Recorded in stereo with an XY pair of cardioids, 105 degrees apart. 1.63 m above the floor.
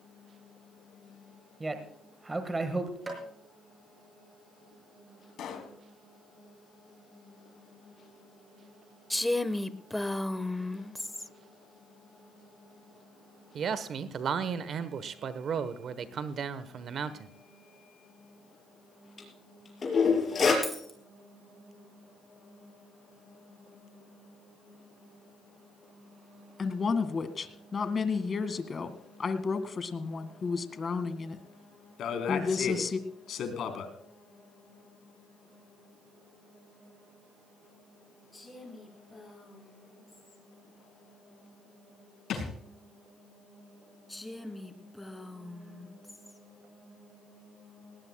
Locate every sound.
1.6 s a man speaking: 20° right, 1.5 m
3.1 s tapping: 30° right, 6 m
5.4 s a pop: 65° left, 2.5 m
9.1 s a woman speaking: 5° left, 1.0 m
13.6 s a man speaking: 55° right, 1.0 m
19.2 s a toilet flushing: 30° left, 5.5 m
20.6 s a dropped coin: 10° right, 4.5 m
26.6 s a woman speaking: 30° left, 1.9 m
32.0 s a man speaking: 65° left, 3.5 m
38.3 s a woman speaking: 10° left, 9.5 m
42.3 s a thud: 65° left, 6.5 m
44.1 s a woman speaking: 5° left, 3 m